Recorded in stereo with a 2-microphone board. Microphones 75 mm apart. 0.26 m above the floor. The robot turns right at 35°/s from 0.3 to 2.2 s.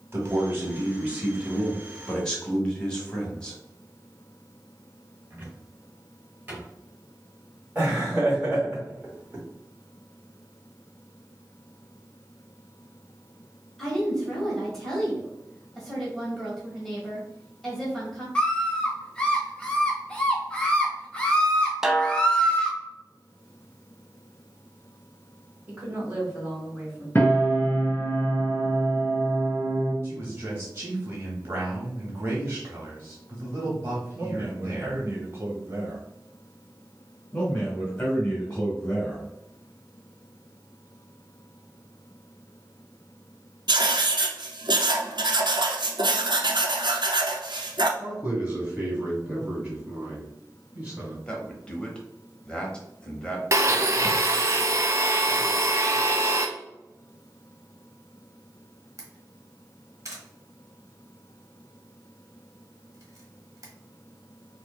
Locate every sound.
0.1 s a man speaking: 50° right, 1.4 m; by 3.6 s 15° left, 1.4 m
5.3 s a cupboard door: 25° right (ahead or behind), 1.7 m
7.8 s laughter: 20° right (ahead or behind), 1.8 m
13.8 s a woman speaking: 5° left (ahead or behind), 1.3 m
18.4 s a scream: 15° left (ahead or behind), 1.0 m
21.8 s a snare drum: 5° right (ahead or behind), 0.5 m
25.7 s a woman speaking: 15° right (ahead or behind), 1.5 m
27.1 s a piano: 25° left (ahead or behind), 1.8 m
30.0 s a man speaking: 30° right (ahead or behind), 1.1 m
34.1 s a man speaking: 35° right (ahead or behind), 1.4 m
37.3 s a man speaking: 15° left (ahead or behind), 1.3 m
43.7 s writing: 85° right, 0.6 m
48.0 s a man speaking: 15° right (ahead or behind), 2.0 m
51.3 s a man speaking: 15° left (ahead or behind), 1.0 m
53.5 s a blender: 40° right (ahead or behind), 0.5 m
59.0 s a camera shutter: 45° right (ahead or behind), 1.3 m